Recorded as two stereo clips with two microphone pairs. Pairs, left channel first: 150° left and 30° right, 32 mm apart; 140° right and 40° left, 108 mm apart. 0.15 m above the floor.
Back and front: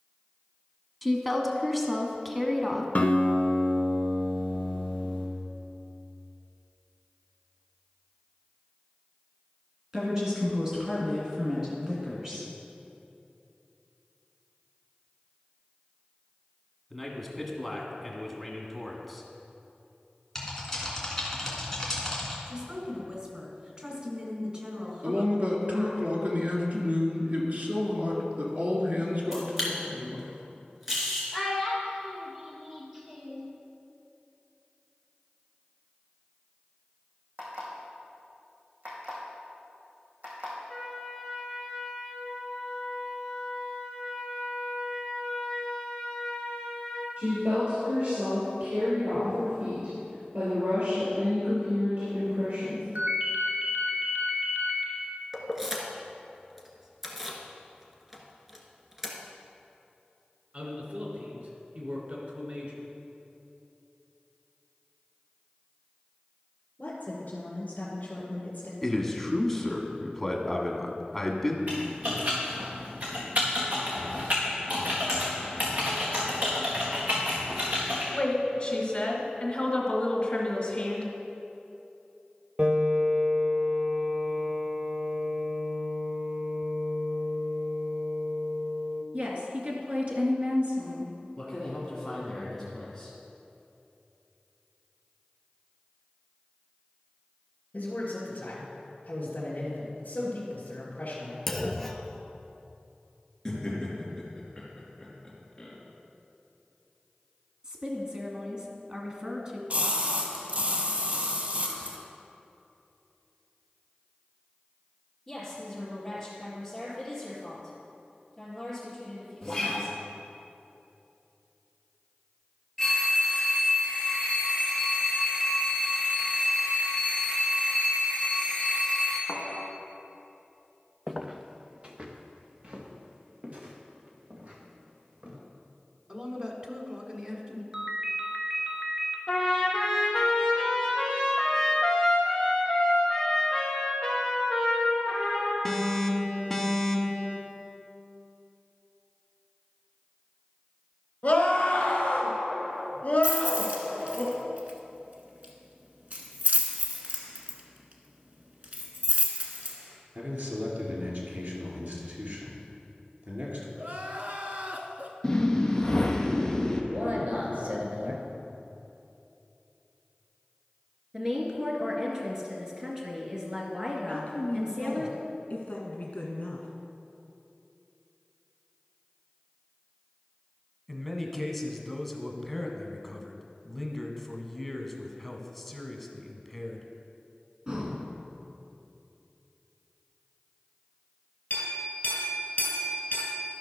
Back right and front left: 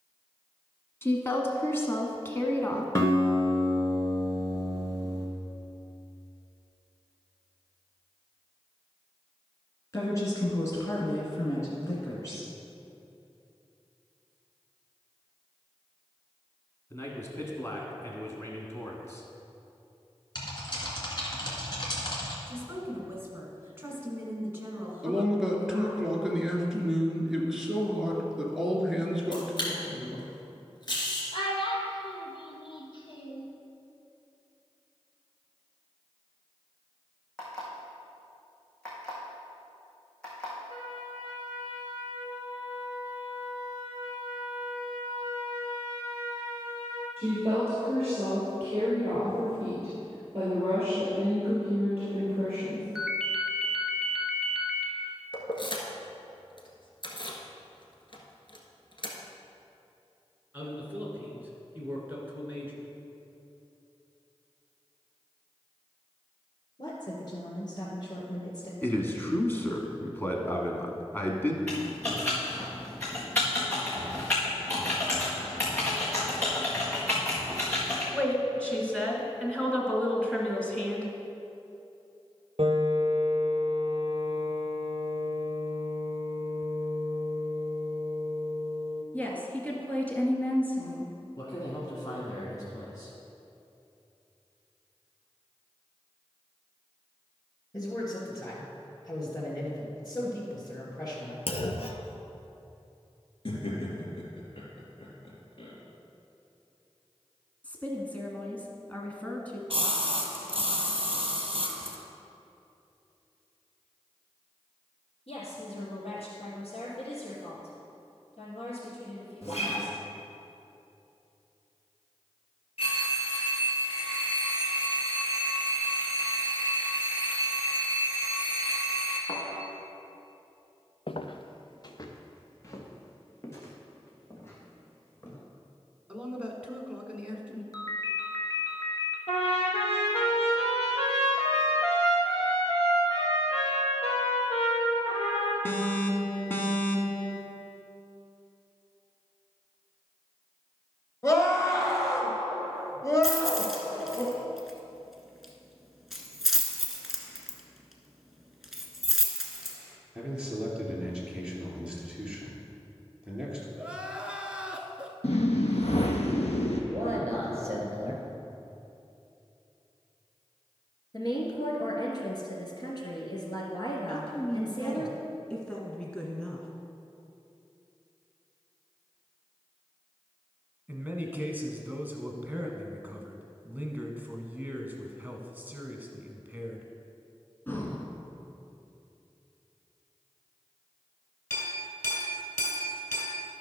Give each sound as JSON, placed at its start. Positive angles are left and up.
{"t": 1.0, "sound": "a woman speaking", "azimuth_deg": -110, "distance_m": 1.1}
{"t": 3.0, "sound": "a guitar", "azimuth_deg": 170, "distance_m": 2.0}
{"t": 9.9, "sound": "a woman speaking", "azimuth_deg": -95, "distance_m": 2.0}
{"t": 16.9, "sound": "a man speaking", "azimuth_deg": -120, "distance_m": 1.6}
{"t": 20.4, "sound": "typing on a keyboard", "azimuth_deg": -135, "distance_m": 2.0}
{"t": 22.5, "sound": "a woman speaking", "azimuth_deg": -5, "distance_m": 1.8}
{"t": 25.0, "sound": "a man speaking", "azimuth_deg": -45, "distance_m": 1.9}
{"t": 29.3, "sound": "a camera shutter", "azimuth_deg": -105, "distance_m": 3.0}
{"t": 31.3, "sound": "a child speaking", "azimuth_deg": -105, "distance_m": 2.5}
{"t": 37.4, "sound": "an alarm clock", "azimuth_deg": -60, "distance_m": 3.5}
{"t": 40.7, "sound": "a trumpet", "azimuth_deg": -125, "distance_m": 3.5}
{"t": 47.2, "sound": "a woman speaking", "azimuth_deg": -25, "distance_m": 3.5}
{"t": 53.0, "sound": "a ringtone", "azimuth_deg": -45, "distance_m": 1.9}
{"t": 55.3, "sound": "keys jangling", "azimuth_deg": -110, "distance_m": 1.5}
{"t": 60.5, "sound": "a man speaking", "azimuth_deg": -25, "distance_m": 2.0}
{"t": 66.8, "sound": "a woman speaking", "azimuth_deg": 180, "distance_m": 2.0}
{"t": 68.8, "sound": "a man speaking", "azimuth_deg": -145, "distance_m": 1.2}
{"t": 71.7, "sound": "typing on a keyboard", "azimuth_deg": -65, "distance_m": 3.5}
{"t": 78.1, "sound": "a woman speaking", "azimuth_deg": 150, "distance_m": 1.6}
{"t": 82.6, "sound": "a piano", "azimuth_deg": 15, "distance_m": 0.8}
{"t": 89.1, "sound": "a woman speaking", "azimuth_deg": -70, "distance_m": 1.9}
{"t": 91.4, "sound": "a man speaking", "azimuth_deg": -145, "distance_m": 1.9}
{"t": 97.7, "sound": "a man speaking", "azimuth_deg": 175, "distance_m": 2.0}
{"t": 101.5, "sound": "a clunk", "azimuth_deg": -130, "distance_m": 0.8}
{"t": 103.5, "sound": "laughter", "azimuth_deg": -135, "distance_m": 3.0}
{"t": 107.6, "sound": "a woman speaking", "azimuth_deg": -75, "distance_m": 1.6}
{"t": 109.7, "sound": "a splash", "azimuth_deg": 10, "distance_m": 1.2}
{"t": 115.3, "sound": "a woman speaking", "azimuth_deg": -135, "distance_m": 3.5}
{"t": 119.4, "sound": "a guitar", "azimuth_deg": -135, "distance_m": 3.5}
{"t": 122.8, "sound": "a phone ringing", "azimuth_deg": -125, "distance_m": 2.0}
{"t": 129.3, "sound": "a thud", "azimuth_deg": -145, "distance_m": 3.5}
{"t": 131.1, "sound": "footsteps", "azimuth_deg": -115, "distance_m": 0.7}
{"t": 136.1, "sound": "a man speaking", "azimuth_deg": -25, "distance_m": 1.3}
{"t": 137.7, "sound": "a ringtone", "azimuth_deg": -90, "distance_m": 1.1}
{"t": 139.3, "sound": "a trumpet", "azimuth_deg": -130, "distance_m": 2.5}
{"t": 145.7, "sound": "an alarm", "azimuth_deg": -145, "distance_m": 1.1}
{"t": 151.2, "sound": "a scream", "azimuth_deg": 170, "distance_m": 2.0}
{"t": 153.2, "sound": "keys jangling", "azimuth_deg": -45, "distance_m": 1.2}
{"t": 160.2, "sound": "a man speaking", "azimuth_deg": -40, "distance_m": 2.5}
{"t": 163.8, "sound": "crying", "azimuth_deg": -35, "distance_m": 0.9}
{"t": 165.2, "sound": "a whoosh", "azimuth_deg": -140, "distance_m": 1.0}
{"t": 166.9, "sound": "a man speaking", "azimuth_deg": -20, "distance_m": 2.5}
{"t": 171.1, "sound": "a woman speaking", "azimuth_deg": -100, "distance_m": 2.0}
{"t": 174.1, "sound": "a woman speaking", "azimuth_deg": 145, "distance_m": 1.6}
{"t": 180.9, "sound": "a man speaking", "azimuth_deg": 75, "distance_m": 1.0}
{"t": 187.7, "sound": "breathing", "azimuth_deg": -80, "distance_m": 1.2}
{"t": 191.5, "sound": "a clink", "azimuth_deg": 160, "distance_m": 2.5}